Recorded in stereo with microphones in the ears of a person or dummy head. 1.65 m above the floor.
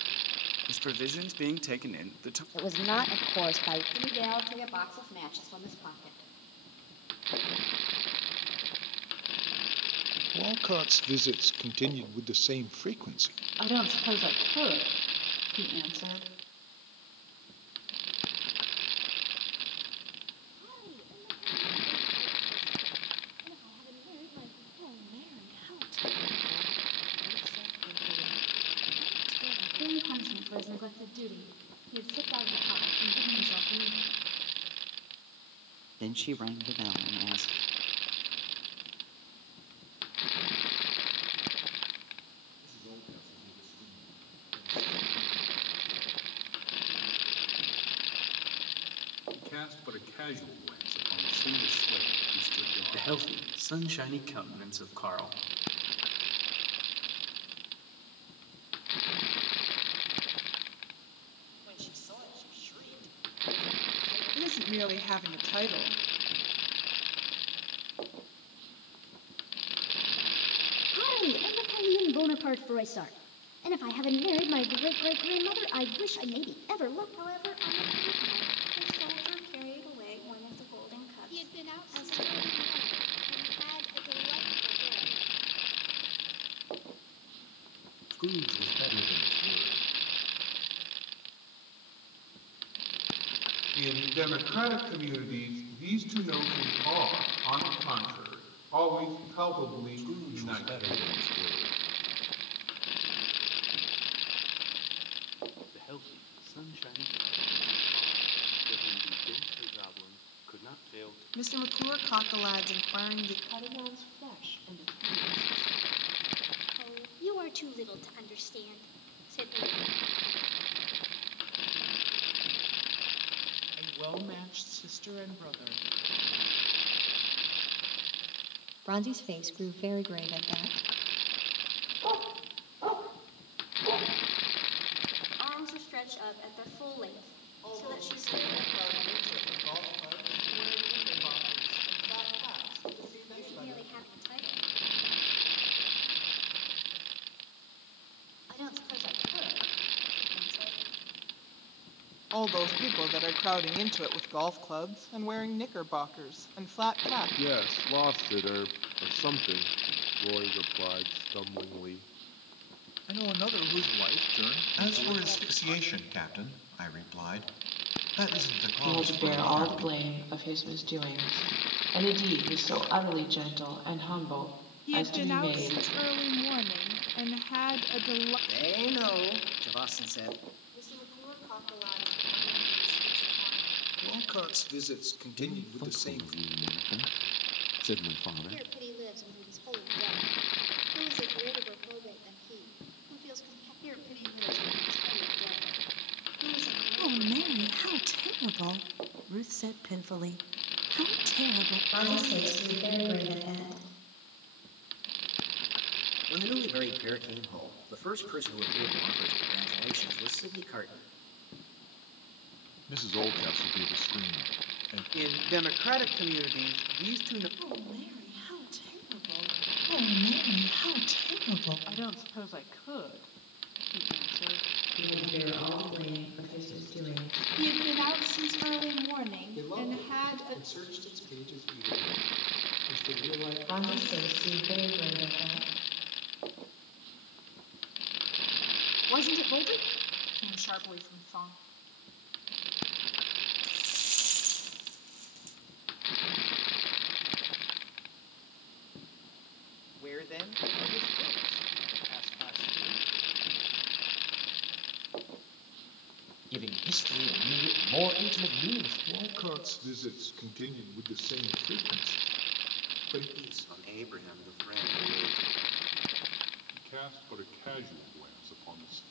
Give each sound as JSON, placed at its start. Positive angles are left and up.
{"t": 0.7, "sound": "a man speaking", "side_deg": -45, "distance_m": 0.7}
{"t": 2.5, "sound": "a woman speaking", "side_deg": 15, "distance_m": 0.9}
{"t": 3.9, "sound": "a woman speaking", "side_deg": 40, "distance_m": 3.0}
{"t": 10.3, "sound": "a man speaking", "side_deg": -35, "distance_m": 0.5}
{"t": 13.6, "sound": "a woman speaking", "side_deg": -25, "distance_m": 1.9}
{"t": 20.6, "sound": "a woman speaking", "side_deg": -30, "distance_m": 1.3}
{"t": 24.8, "sound": "a woman speaking", "side_deg": -45, "distance_m": 0.8}
{"t": 29.8, "sound": "a woman speaking", "side_deg": -80, "distance_m": 2.0}
{"t": 36.0, "sound": "a man speaking", "side_deg": -30, "distance_m": 0.5}
{"t": 42.6, "sound": "a man speaking", "side_deg": -55, "distance_m": 3.5}
{"t": 49.3, "sound": "a man speaking", "side_deg": 70, "distance_m": 3.0}
{"t": 52.9, "sound": "a man speaking", "side_deg": -80, "distance_m": 2.5}
{"t": 61.6, "sound": "a woman speaking", "side_deg": -70, "distance_m": 7.5}
{"t": 64.3, "sound": "a woman speaking", "side_deg": -45, "distance_m": 1.2}
{"t": 70.9, "sound": "a woman speaking", "side_deg": 55, "distance_m": 1.0}
{"t": 77.2, "sound": "a woman speaking", "side_deg": 55, "distance_m": 4.0}
{"t": 81.3, "sound": "a woman speaking", "side_deg": 30, "distance_m": 1.4}
{"t": 88.1, "sound": "a man speaking", "side_deg": 80, "distance_m": 1.5}
{"t": 93.8, "sound": "a man speaking", "side_deg": -65, "distance_m": 5.0}
{"t": 100.0, "sound": "a man speaking", "side_deg": -40, "distance_m": 5.5}
{"t": 105.7, "sound": "a man speaking", "side_deg": 40, "distance_m": 0.8}
{"t": 111.3, "sound": "a woman speaking", "side_deg": 75, "distance_m": 1.4}
{"t": 113.5, "sound": "a woman speaking", "side_deg": -35, "distance_m": 3.0}
{"t": 116.8, "sound": "a woman speaking", "side_deg": 55, "distance_m": 1.5}
{"t": 123.8, "sound": "a woman speaking", "side_deg": -65, "distance_m": 2.5}
{"t": 128.8, "sound": "a woman speaking", "side_deg": -30, "distance_m": 1.4}
{"t": 132.0, "sound": "a dog barking", "side_deg": -20, "distance_m": 2.0}
{"t": 135.3, "sound": "a woman speaking", "side_deg": 75, "distance_m": 3.0}
{"t": 137.6, "sound": "a woman speaking", "side_deg": 25, "distance_m": 6.5}
{"t": 143.3, "sound": "a woman speaking", "side_deg": 60, "distance_m": 4.0}
{"t": 148.5, "sound": "a woman speaking", "side_deg": -85, "distance_m": 6.0}
{"t": 152.3, "sound": "a woman speaking", "side_deg": 0, "distance_m": 0.6}
{"t": 157.4, "sound": "a man speaking", "side_deg": 50, "distance_m": 0.5}
{"t": 163.1, "sound": "a man speaking", "side_deg": 55, "distance_m": 1.0}
{"t": 164.8, "sound": "a man speaking", "side_deg": 75, "distance_m": 2.0}
{"t": 168.8, "sound": "a woman speaking", "side_deg": -20, "distance_m": 3.5}
{"t": 174.9, "sound": "a woman speaking", "side_deg": 45, "distance_m": 0.6}
{"t": 178.5, "sound": "a man speaking", "side_deg": 75, "distance_m": 1.5}
{"t": 180.7, "sound": "a woman speaking", "side_deg": 35, "distance_m": 7.0}
{"t": 184.0, "sound": "a man speaking", "side_deg": 90, "distance_m": 1.9}
{"t": 185.4, "sound": "a man speaking", "side_deg": 40, "distance_m": 0.6}
{"t": 188.5, "sound": "a woman speaking", "side_deg": -45, "distance_m": 2.5}
{"t": 193.8, "sound": "a woman speaking", "side_deg": 75, "distance_m": 3.5}
{"t": 197.0, "sound": "a woman speaking", "side_deg": -45, "distance_m": 0.8}
{"t": 201.9, "sound": "a woman speaking", "side_deg": 35, "distance_m": 8.0}
{"t": 206.3, "sound": "a man speaking", "side_deg": -55, "distance_m": 2.5}
{"t": 212.9, "sound": "a man speaking", "side_deg": 30, "distance_m": 0.7}
{"t": 215.1, "sound": "a man speaking", "side_deg": -45, "distance_m": 0.8}
{"t": 217.6, "sound": "a woman speaking", "side_deg": -70, "distance_m": 5.0}
{"t": 219.9, "sound": "a woman speaking", "side_deg": 65, "distance_m": 1.8}
{"t": 221.9, "sound": "a woman speaking", "side_deg": 20, "distance_m": 1.5}
{"t": 225.0, "sound": "a woman speaking", "side_deg": 75, "distance_m": 7.5}
{"t": 227.6, "sound": "a woman speaking", "side_deg": -35, "distance_m": 3.0}
{"t": 229.6, "sound": "a man speaking", "side_deg": 30, "distance_m": 6.0}
{"t": 233.7, "sound": "a woman speaking", "side_deg": -5, "distance_m": 6.5}
{"t": 239.1, "sound": "a woman speaking", "side_deg": 70, "distance_m": 2.5}
{"t": 243.6, "sound": "a rattle", "side_deg": -35, "distance_m": 1.0}
{"t": 250.0, "sound": "a man speaking", "side_deg": 10, "distance_m": 1.9}
{"t": 256.5, "sound": "a man speaking", "side_deg": -5, "distance_m": 1.7}
{"t": 259.1, "sound": "a man speaking", "side_deg": -70, "distance_m": 2.0}
{"t": 263.4, "sound": "a man speaking", "side_deg": -85, "distance_m": 3.5}
{"t": 266.7, "sound": "a man speaking", "side_deg": -35, "distance_m": 2.0}